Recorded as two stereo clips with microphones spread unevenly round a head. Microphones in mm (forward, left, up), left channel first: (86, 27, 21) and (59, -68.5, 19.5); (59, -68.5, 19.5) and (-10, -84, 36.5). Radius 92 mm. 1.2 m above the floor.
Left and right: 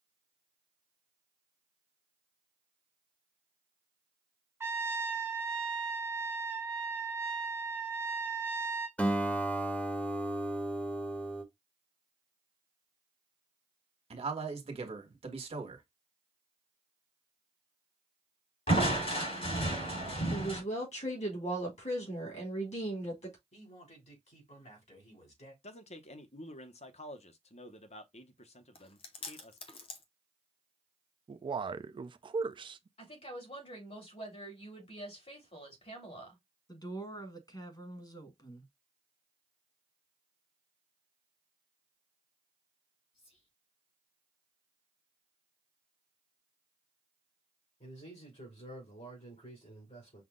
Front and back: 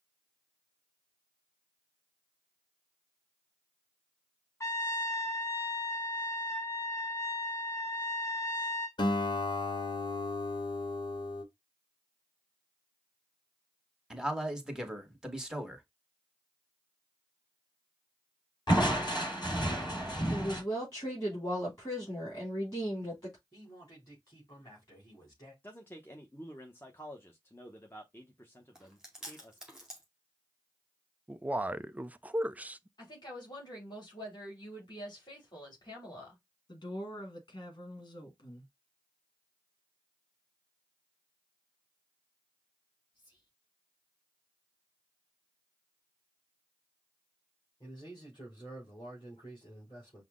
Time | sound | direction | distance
4.6 | a trumpet | 40° right | 1.0 m
9.0 | a guitar | straight ahead | 1.0 m
14.1 | a man speaking | 85° right | 1.5 m
18.7 | crushing | 55° left | 4 m
20.3 | a woman speaking | 75° left | 2.5 m
23.5 | a man speaking | 70° left | 3 m
25.6 | a man speaking | 75° left | 0.8 m
28.8 | chewing | 100° left | 0.5 m
31.3 | a man speaking | 90° right | 0.6 m
33.0 | a woman speaking | 55° left | 2.5 m
36.7 | a woman speaking | 25° left | 1.6 m
43.1 | whispering | 50° left | 3.5 m
47.8 | a man speaking | 60° left | 3 m